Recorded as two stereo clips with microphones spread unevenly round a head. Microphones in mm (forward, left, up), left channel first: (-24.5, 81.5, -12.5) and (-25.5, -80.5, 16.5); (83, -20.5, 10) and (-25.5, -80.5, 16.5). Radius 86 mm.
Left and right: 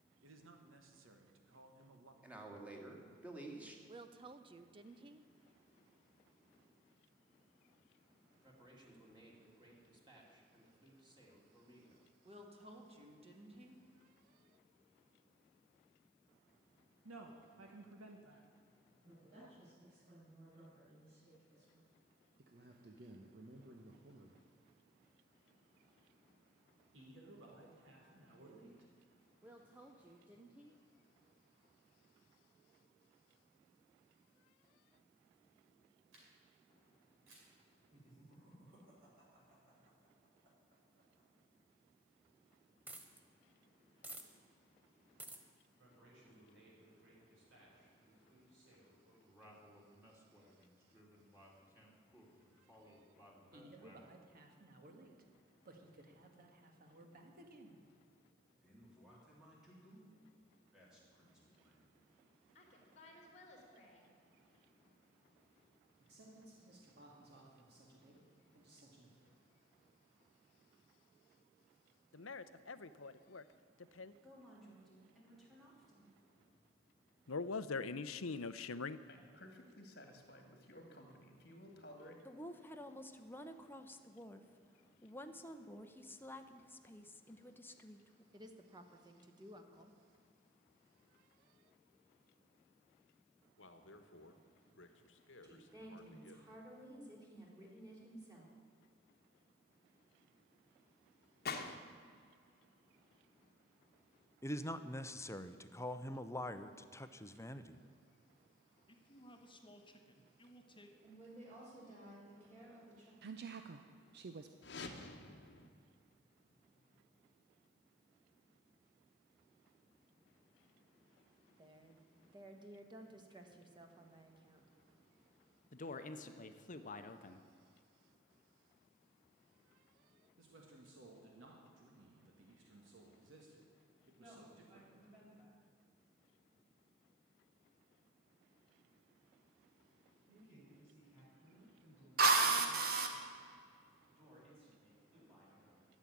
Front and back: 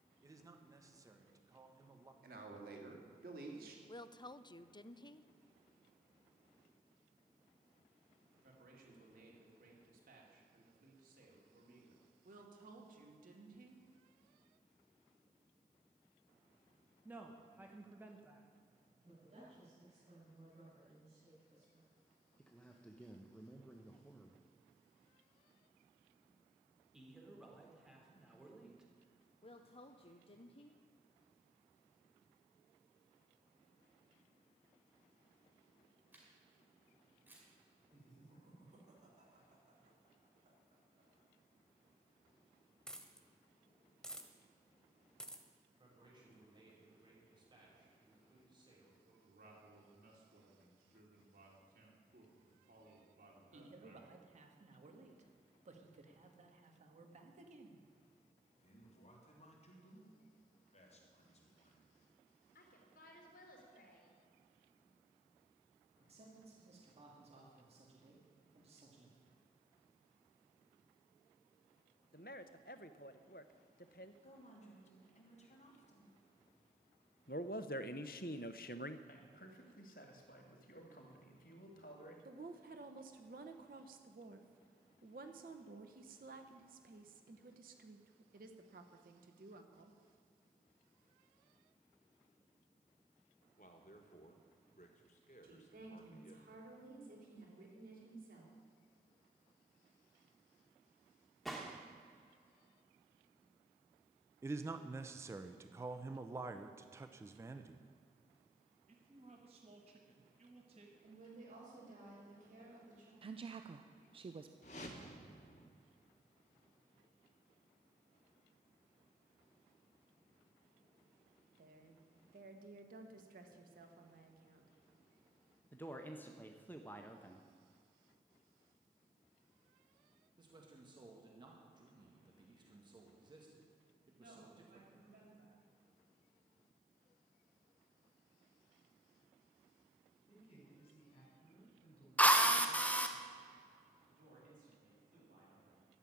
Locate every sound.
0.2 s a man speaking: 90° right, 1.7 m
2.2 s a man speaking: 170° right, 2 m
3.9 s a woman speaking: 25° right, 0.6 m
8.3 s a man speaking: 155° right, 3 m
12.2 s a woman speaking: 145° right, 2 m
17.1 s a woman speaking: 75° right, 1.2 m
19.0 s a woman speaking: 120° right, 7 m
22.4 s a man speaking: 55° right, 1.0 m
26.9 s a man speaking: 65° right, 3.5 m
29.4 s a woman speaking: 5° right, 0.8 m
36.1 s a camera shutter: 75° right, 5.5 m
37.9 s laughter: 125° right, 5.5 m
42.9 s a dropped coin: 55° right, 1.1 m
45.7 s a man speaking: 100° right, 6.5 m
49.2 s a man speaking: 170° right, 2.5 m
53.5 s a man speaking: 125° right, 1.8 m
58.6 s a man speaking: straight ahead, 3 m
62.5 s a woman speaking: 35° left, 3 m
66.0 s a man speaking: 115° right, 2.5 m
72.1 s a man speaking: 65° left, 0.6 m
74.2 s a woman speaking: straight ahead, 3 m
77.3 s a man speaking: 70° left, 0.5 m
79.1 s a man speaking: 55° left, 2.5 m
82.2 s a woman speaking: 170° left, 0.7 m
88.3 s a woman speaking: 160° right, 1.4 m
93.6 s a man speaking: 75° left, 1.3 m
95.4 s a woman speaking: 160° right, 4 m
101.5 s a gunshot: 120° left, 1.0 m
104.4 s a man speaking: 145° left, 0.6 m
108.9 s a man speaking: 150° left, 1.6 m
111.0 s a woman speaking: 135° right, 6 m
113.2 s a woman speaking: 110° right, 0.6 m
114.6 s a whoosh: 75° left, 1.2 m
121.6 s a woman speaking: 155° right, 1.7 m
125.7 s a man speaking: 100° left, 0.8 m
130.4 s a man speaking: 95° right, 1.8 m
134.2 s a woman speaking: 150° right, 6 m
140.3 s a man speaking: 15° right, 4.5 m
142.2 s a drill: 50° right, 1.3 m
144.1 s a man speaking: 145° right, 7 m